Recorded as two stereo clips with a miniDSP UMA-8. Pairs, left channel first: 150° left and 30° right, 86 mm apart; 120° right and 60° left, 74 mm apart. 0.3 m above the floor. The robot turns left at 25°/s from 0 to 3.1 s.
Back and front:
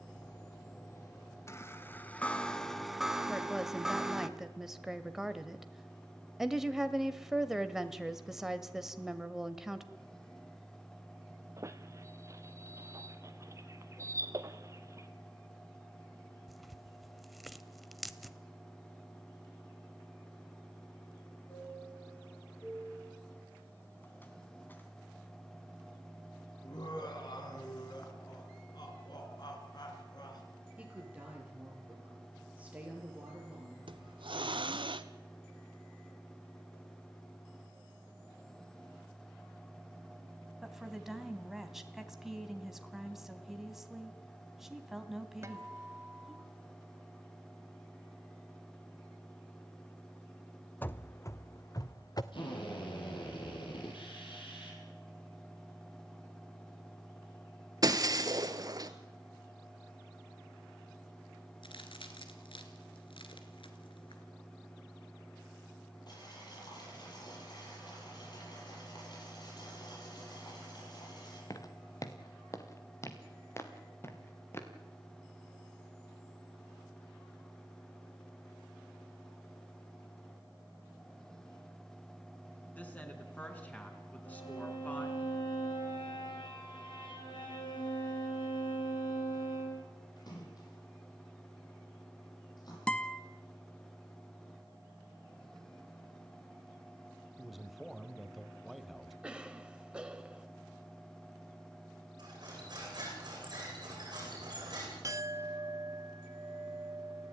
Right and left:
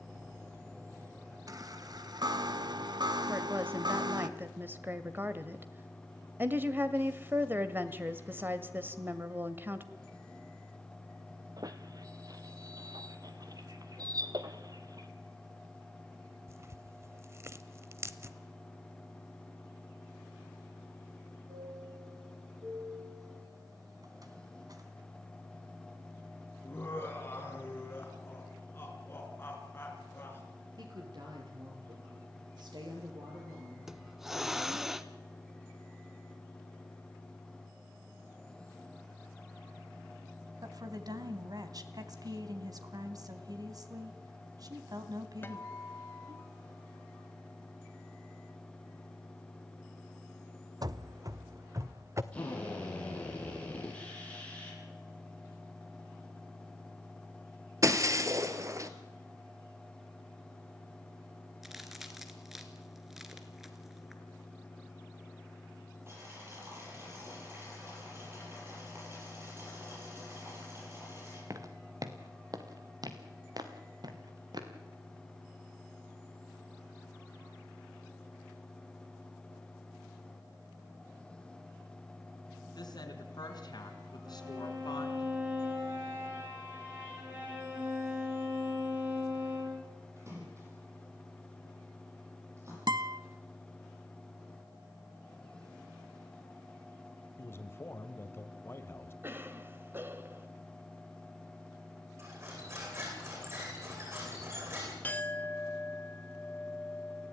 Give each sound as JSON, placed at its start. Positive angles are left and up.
{"t": 1.5, "sound": "a chime", "azimuth_deg": 95, "distance_m": 1.2}
{"t": 3.3, "sound": "a woman speaking", "azimuth_deg": 50, "distance_m": 1.4}
{"t": 11.6, "sound": "a squeak", "azimuth_deg": 25, "distance_m": 1.3}
{"t": 16.5, "sound": "tearing paper", "azimuth_deg": 60, "distance_m": 1.0}
{"t": 21.5, "sound": "a chime", "azimuth_deg": 85, "distance_m": 3.0}
{"t": 26.6, "sound": "laughter", "azimuth_deg": 180, "distance_m": 4.5}
{"t": 30.8, "sound": "a woman speaking", "azimuth_deg": 45, "distance_m": 6.5}
{"t": 33.9, "sound": "a hiss", "azimuth_deg": -25, "distance_m": 0.9}
{"t": 40.6, "sound": "a woman speaking", "azimuth_deg": 55, "distance_m": 2.0}
{"t": 45.4, "sound": "a guitar", "azimuth_deg": -70, "distance_m": 1.8}
{"t": 50.8, "sound": "running footsteps", "azimuth_deg": 85, "distance_m": 0.6}
{"t": 52.3, "sound": "a drill", "azimuth_deg": 165, "distance_m": 6.5}
{"t": 57.8, "sound": "breaking glass", "azimuth_deg": 15, "distance_m": 1.6}
{"t": 61.6, "sound": "a crack", "azimuth_deg": 145, "distance_m": 2.5}
{"t": 66.1, "sound": "boiling", "azimuth_deg": 115, "distance_m": 9.0}
{"t": 71.5, "sound": "footsteps", "azimuth_deg": 105, "distance_m": 1.8}
{"t": 82.8, "sound": "a woman speaking", "azimuth_deg": -140, "distance_m": 4.0}
{"t": 84.3, "sound": "a violin", "azimuth_deg": 130, "distance_m": 5.0}
{"t": 90.2, "sound": "a splash", "azimuth_deg": 110, "distance_m": 8.0}
{"t": 92.9, "sound": "a guitar", "azimuth_deg": 75, "distance_m": 0.9}
{"t": 97.4, "sound": "a man speaking", "azimuth_deg": -120, "distance_m": 1.6}
{"t": 99.2, "sound": "a cough", "azimuth_deg": 40, "distance_m": 1.5}
{"t": 102.2, "sound": "cutlery clinking", "azimuth_deg": 5, "distance_m": 10.0}
{"t": 105.0, "sound": "a clink", "azimuth_deg": -60, "distance_m": 0.6}